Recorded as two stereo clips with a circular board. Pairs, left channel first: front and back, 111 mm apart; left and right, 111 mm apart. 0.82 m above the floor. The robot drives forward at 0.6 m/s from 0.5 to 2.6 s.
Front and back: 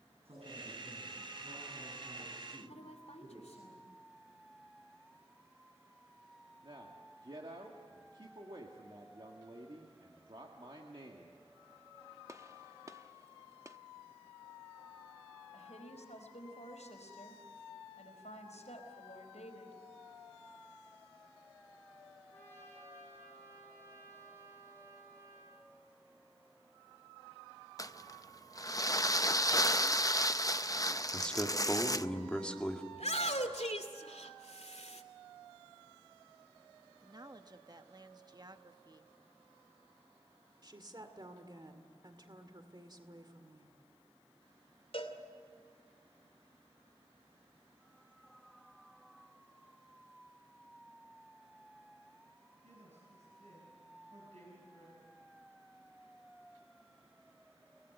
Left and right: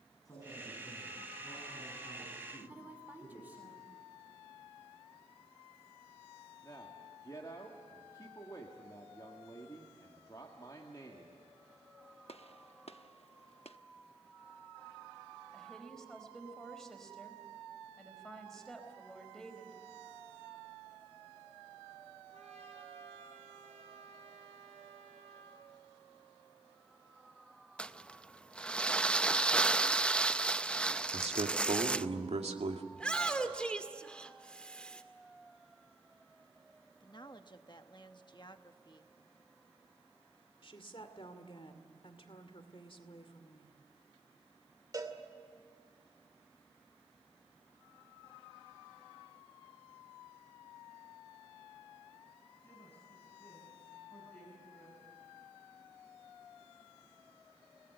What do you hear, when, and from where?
0.2 s a man speaking: 150° left, 8.5 m
2.7 s a woman speaking: 15° right, 2.5 m
6.6 s a man speaking: 140° left, 2 m
12.3 s a gunshot: 115° left, 0.8 m
15.5 s a woman speaking: 5° left, 4.5 m
22.3 s a trumpet: 70° right, 6.5 m
27.8 s crumpling: 15° left, 0.6 m
31.1 s a man speaking: 80° right, 2 m
32.9 s a shout: 10° left, 2 m
37.0 s a woman speaking: 130° left, 1.0 m
40.6 s a woman speaking: 130° left, 2 m
44.9 s a cowbell: 35° right, 2.5 m
52.6 s a man speaking: 165° left, 5.5 m